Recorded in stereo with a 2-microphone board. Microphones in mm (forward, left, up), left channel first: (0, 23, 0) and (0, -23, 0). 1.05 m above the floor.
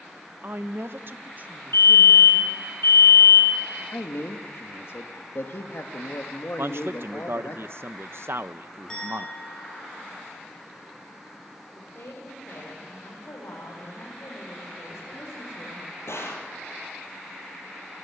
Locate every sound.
0.4 s a woman speaking: 45° right (ahead or behind), 0.7 m; by 2.7 s 20° right (ahead or behind), 2.5 m
1.7 s a fire alarm: 70° left (ahead or behind), 5.5 m
3.9 s a man speaking: 65° left (ahead or behind), 1.2 m
6.6 s a man speaking: 60° right (ahead or behind), 0.5 m
8.9 s a clink: 15° left (ahead or behind), 8.5 m
11.8 s a woman speaking: 80° left, 4.5 m
16.1 s a gunshot: 70° left (ahead or behind), 4.5 m